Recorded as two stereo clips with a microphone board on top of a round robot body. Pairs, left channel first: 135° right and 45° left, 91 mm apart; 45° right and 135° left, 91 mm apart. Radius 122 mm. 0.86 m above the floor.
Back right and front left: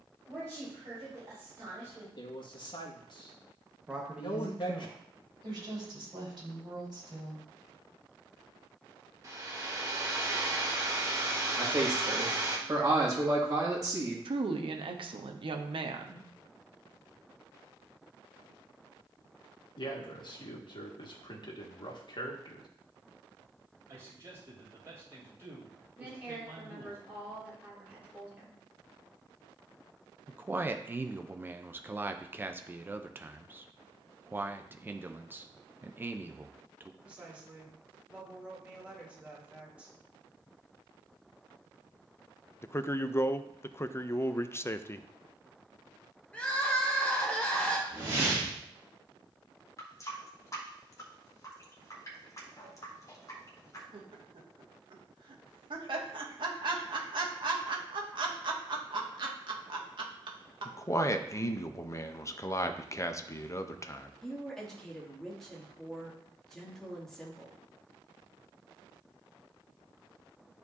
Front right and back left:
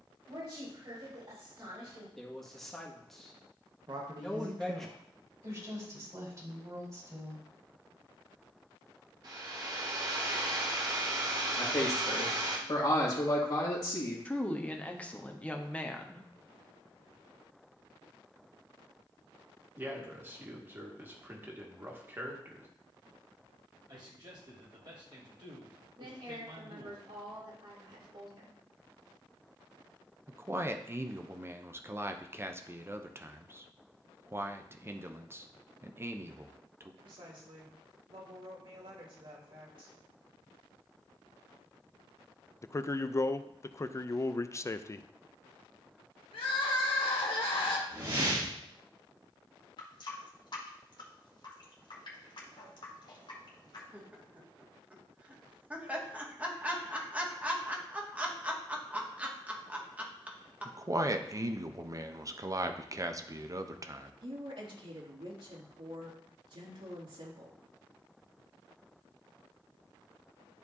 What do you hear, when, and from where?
0.3 s a woman speaking: 100° left, 5 m
2.2 s a man speaking: 130° right, 1.8 m
3.9 s a man speaking: 115° left, 1.3 m
5.4 s a woman speaking: 85° left, 4.5 m
9.2 s a hair dryer: 95° left, 2 m
11.6 s a man speaking: 10° right, 1.9 m
14.2 s a woman speaking: 30° left, 1.0 m
19.8 s a man speaking: 160° right, 1.8 m
23.9 s a man speaking: 105° left, 4.5 m
26.0 s a woman speaking: 120° left, 4 m
30.3 s a man speaking: 95° left, 0.7 m
37.0 s a woman speaking: 120° left, 3 m
42.6 s a man speaking: 85° right, 0.5 m
46.3 s crying: 60° right, 1.6 m
47.9 s a whoosh: 100° left, 4.5 m
49.8 s a running tap: 80° right, 1.7 m
53.9 s laughter: 65° left, 2 m
60.6 s a man speaking: 175° left, 0.8 m
64.2 s a woman speaking: 140° left, 2.5 m